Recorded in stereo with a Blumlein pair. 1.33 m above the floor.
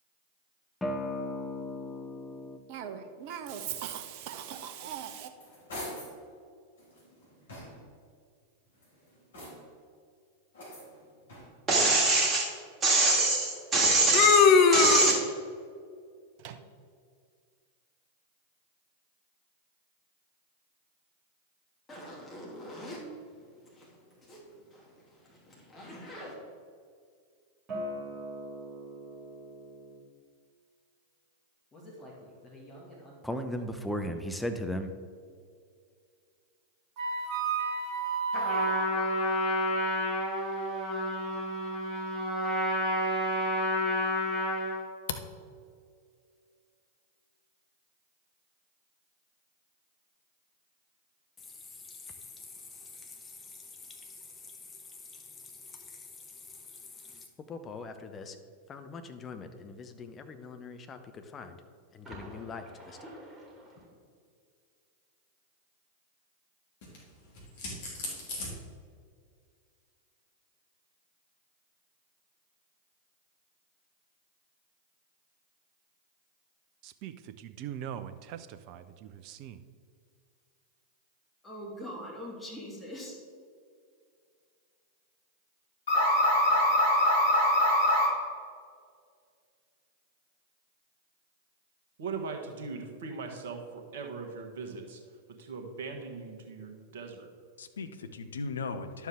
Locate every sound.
0.8 s a guitar: 10° left, 0.7 m
2.7 s a cough: 45° right, 0.9 m
5.4 s cutlery clinking: 65° left, 3.5 m
11.7 s breaking glass: 20° right, 2.0 m
14.1 s a scream: 35° left, 0.9 m
16.4 s a microwave: 45° right, 0.6 m
21.9 s a zipper: 20° left, 2.5 m
27.7 s a guitar: 25° right, 2.5 m
31.7 s a man speaking: 25° left, 2 m
33.2 s a man speaking: 5° left, 0.7 m
37.0 s a flute: 35° right, 1.7 m
38.3 s a trumpet: 20° left, 4 m
45.1 s a camera shutter: 60° left, 0.7 m
51.4 s a running tap: 20° left, 1.0 m
57.4 s a man speaking: 25° left, 0.8 m
62.0 s a splash: 10° right, 2.5 m
66.8 s tearing paper: 55° left, 2.5 m
76.8 s a man speaking: 40° right, 0.6 m
81.4 s a woman speaking: 10° left, 3 m
85.9 s an alarm: 60° left, 3.5 m
92.0 s a man speaking: 60° right, 1.4 m
97.6 s a man speaking: 65° left, 0.6 m